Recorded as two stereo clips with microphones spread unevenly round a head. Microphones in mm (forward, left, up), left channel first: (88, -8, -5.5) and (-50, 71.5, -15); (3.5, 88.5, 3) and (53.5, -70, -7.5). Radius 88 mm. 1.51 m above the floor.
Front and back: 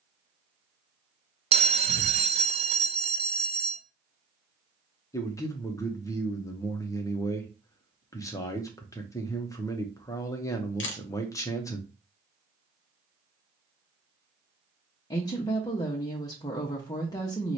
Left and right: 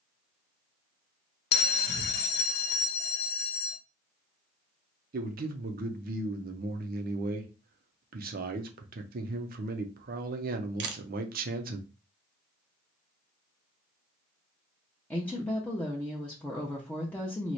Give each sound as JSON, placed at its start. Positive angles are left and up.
{"t": 1.5, "sound": "a bell", "azimuth_deg": 95, "distance_m": 0.6}
{"t": 5.1, "sound": "a man speaking", "azimuth_deg": -95, "distance_m": 0.6}
{"t": 10.8, "sound": "a camera shutter", "azimuth_deg": -60, "distance_m": 0.7}
{"t": 15.1, "sound": "a woman speaking", "azimuth_deg": 30, "distance_m": 0.6}